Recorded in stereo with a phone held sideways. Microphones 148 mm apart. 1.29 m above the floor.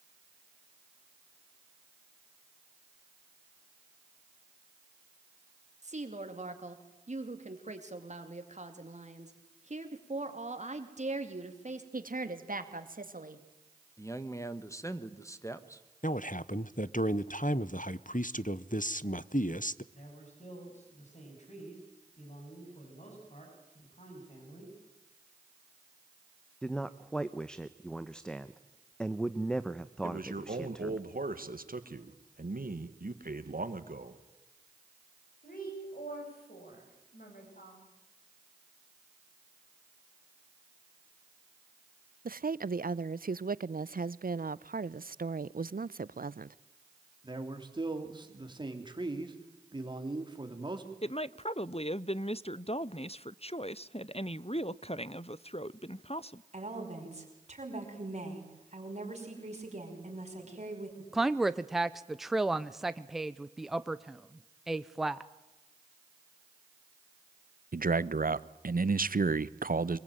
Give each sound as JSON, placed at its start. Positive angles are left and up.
{"t": 5.8, "sound": "a woman speaking", "side_deg": -50, "distance_m": 2.5}
{"t": 11.9, "sound": "a woman speaking", "side_deg": -70, "distance_m": 1.7}
{"t": 14.0, "sound": "a man speaking", "side_deg": 20, "distance_m": 1.3}
{"t": 16.0, "sound": "a man speaking", "side_deg": 60, "distance_m": 0.7}
{"t": 19.9, "sound": "a man speaking", "side_deg": 50, "distance_m": 7.5}
{"t": 26.6, "sound": "a man speaking", "side_deg": 5, "distance_m": 0.7}
{"t": 30.0, "sound": "a man speaking", "side_deg": -75, "distance_m": 1.6}
{"t": 35.4, "sound": "a woman speaking", "side_deg": 80, "distance_m": 8.0}
{"t": 42.2, "sound": "a woman speaking", "side_deg": -75, "distance_m": 0.5}
{"t": 47.2, "sound": "a man speaking", "side_deg": -30, "distance_m": 3.0}
{"t": 51.0, "sound": "a woman speaking", "side_deg": 45, "distance_m": 0.5}
{"t": 56.5, "sound": "a woman speaking", "side_deg": -50, "distance_m": 5.5}
{"t": 61.1, "sound": "a woman speaking", "side_deg": 0, "distance_m": 0.6}
{"t": 67.7, "sound": "a man speaking", "side_deg": -75, "distance_m": 0.7}